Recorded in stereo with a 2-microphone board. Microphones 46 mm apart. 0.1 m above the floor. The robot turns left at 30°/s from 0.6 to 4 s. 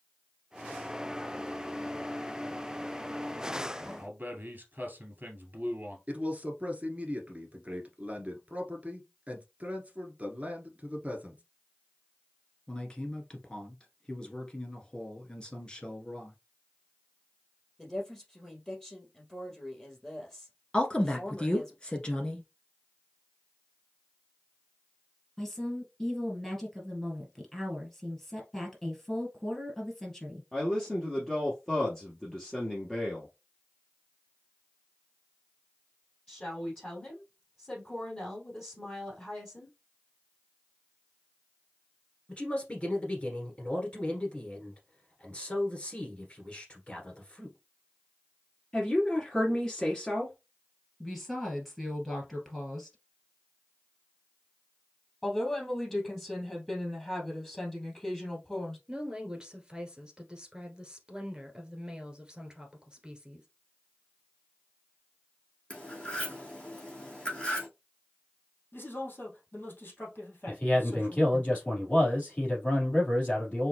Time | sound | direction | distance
4.0 | a man speaking | 45° right (ahead or behind) | 2 m
6.1 | a man speaking | 35° right (ahead or behind) | 1.3 m
12.7 | a man speaking | 20° left (ahead or behind) | 1.2 m
17.8 | a woman speaking | 15° left (ahead or behind) | 2.5 m
20.7 | a woman speaking | 20° left (ahead or behind) | 1.1 m
25.4 | a woman speaking | 5° left (ahead or behind) | 2.5 m
30.5 | a man speaking | 10° left (ahead or behind) | 1.8 m
36.3 | a woman speaking | 20° left (ahead or behind) | 3 m
42.3 | a man speaking | 25° left (ahead or behind) | 1.6 m
48.7 | a woman speaking | 15° left (ahead or behind) | 1.7 m
51.0 | a woman speaking | centre (ahead or behind) | 2.5 m
55.2 | a woman speaking | 10° left (ahead or behind) | 3 m
58.9 | a woman speaking | 20° right (ahead or behind) | 1.5 m
65.7 | cutlery clinking | 25° left (ahead or behind) | 2.5 m
68.7 | a man speaking | 50° left (ahead or behind) | 2.5 m
70.5 | a man speaking | 30° left (ahead or behind) | 3 m